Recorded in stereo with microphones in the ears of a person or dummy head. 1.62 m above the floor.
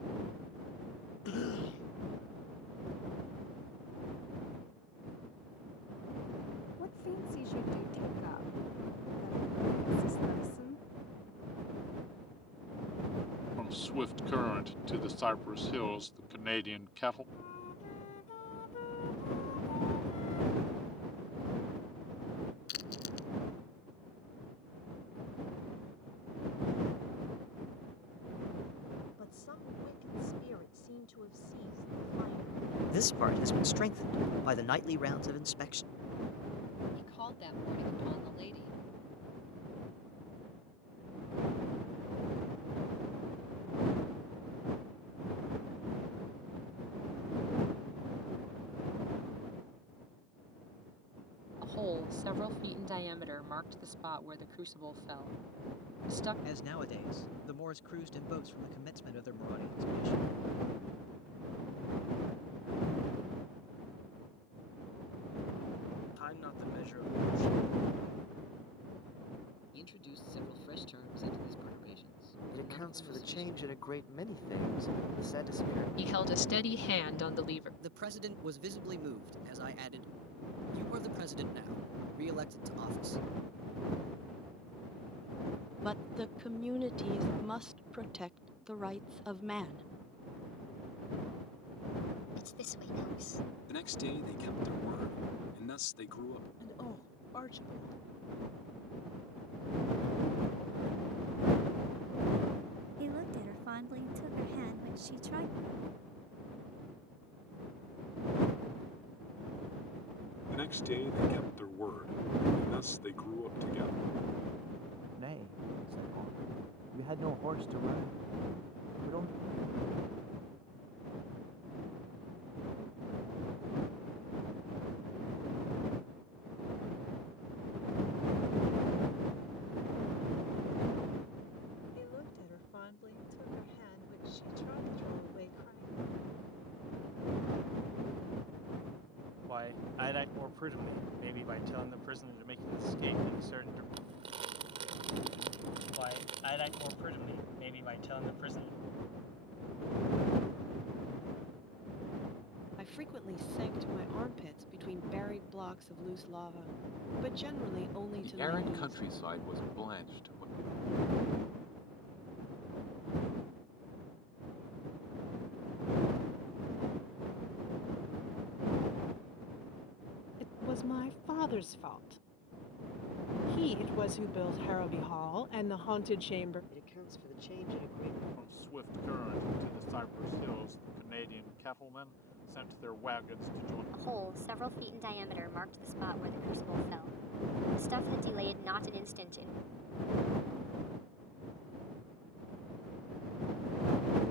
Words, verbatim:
What fancy should you take up? This lesson? From Swift Current to the Cypress Hills, the Canadian cattle. This part has been strengthened by the nightly rounds of inspection. He called that morning upon the lady. A hole several feet in diameter marked the spot where the crucible fell. Stuck as nowadays, the Moors cruised in boats from the commencement of their marauding expedition. Not the measure of motion. He introduced several fresh terms into these perturbations. It accounts for the change in a great many things. The sad disappearance. He held a steady hand on the lever. The president was visibly moved as I added, "You are the president now, re-elected to office." But the communities must protect the rights of man. It's this way, Knox. The next day they kept their word. And thus they grew up. And oh, Archibald. He looked at her fondly and took her hand when she tried. The next day they kept their word, and thus they grew up together. Nay, said Paul. You had no horse to ride. You don't. I'd act more prudently, maybe by telling the prisoner to make an escape in a certain direction. Why, I'd act more prudently, maybe by telling the prisoner. I frequently sank to my armpits between buried blocks of loose lava, but generally only to the arid countryside was blanched. My father's fault. He it was who built Harrowby Hall and the haunted chamber. It accounts for the change in agreement. From Swift Current to the Cypress Hills, the Canadian cattlemen sent their wagons to join. A hole several feet in diameter marked the spot where the crucible fell. The stuff that delayed not an instant in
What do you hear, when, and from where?
1.2 s a cough: 75° left (ahead or behind)
6.8 s a woman speaking: 50° left (ahead or behind)
13.6 s a man speaking: centre (ahead or behind)
17.3 s a flute: 40° left (ahead or behind)
22.7 s a crack: 60° left (ahead or behind)
29.2 s a woman speaking: 80° left
32.9 s a man speaking: 60° left (ahead or behind)
37.0 s a woman speaking: 35° left (ahead or behind)
51.6 s a woman speaking: 25° right (ahead or behind)
56.4 s a man speaking: 85° left
66.2 s a man speaking: 80° left
69.7 s a man speaking: 30° left (ahead or behind)
72.5 s a man speaking: 20° left (ahead or behind)
76.0 s a woman speaking: 70° left (ahead or behind)
77.8 s a man speaking: 60° right (ahead or behind)
85.8 s a woman speaking: 5° right (ahead or behind)
92.4 s a woman speaking: 85° left
93.7 s a man speaking: 80° left
96.6 s a woman speaking: 25° left (ahead or behind)
103.0 s a woman speaking: 60° right (ahead or behind)
110.5 s a man speaking: 10° left (ahead or behind)
115.2 s a man speaking: 35° right (ahead or behind)
131.9 s a woman speaking: 65° left (ahead or behind)
139.5 s a man speaking: 25° right (ahead or behind)
143.9 s crumpling: 30° right (ahead or behind)
146.0 s a man speaking: 35° left (ahead or behind)
152.8 s a woman speaking: centre (ahead or behind)
158.2 s a man speaking: 20° left (ahead or behind)
170.4 s a woman speaking: 30° left (ahead or behind)
176.7 s a man speaking: 55° left (ahead or behind)
178.4 s a man speaking: 15° left (ahead or behind)
183.9 s a woman speaking: 20° right (ahead or behind)